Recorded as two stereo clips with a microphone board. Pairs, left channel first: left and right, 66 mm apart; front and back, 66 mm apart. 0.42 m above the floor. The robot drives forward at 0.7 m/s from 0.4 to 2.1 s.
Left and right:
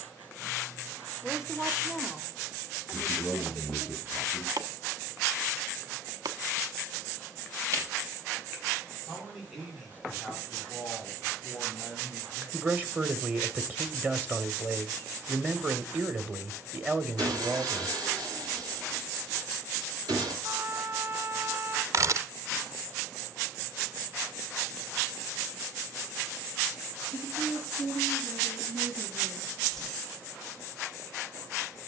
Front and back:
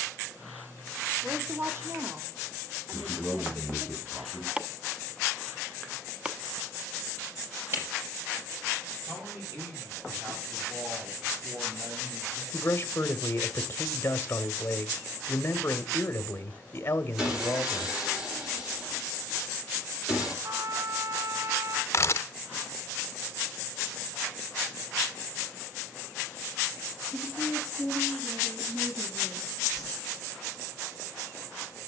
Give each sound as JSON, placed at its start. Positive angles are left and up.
{"t": 1.2, "sound": "a woman speaking", "azimuth_deg": -155, "distance_m": 0.7}
{"t": 2.9, "sound": "a man speaking", "azimuth_deg": 135, "distance_m": 3.5}
{"t": 4.6, "sound": "chopping", "azimuth_deg": -105, "distance_m": 0.7}
{"t": 7.7, "sound": "a camera shutter", "azimuth_deg": -130, "distance_m": 5.0}
{"t": 9.1, "sound": "a man speaking", "azimuth_deg": 180, "distance_m": 8.0}
{"t": 12.5, "sound": "a man speaking", "azimuth_deg": -40, "distance_m": 1.0}
{"t": 17.2, "sound": "sawing", "azimuth_deg": -105, "distance_m": 4.0}
{"t": 20.4, "sound": "a trumpet", "azimuth_deg": -140, "distance_m": 0.7}
{"t": 21.9, "sound": "a camera shutter", "azimuth_deg": -50, "distance_m": 0.7}
{"t": 27.1, "sound": "a woman speaking", "azimuth_deg": -145, "distance_m": 5.5}
{"t": 29.7, "sound": "a whoosh", "azimuth_deg": 175, "distance_m": 9.0}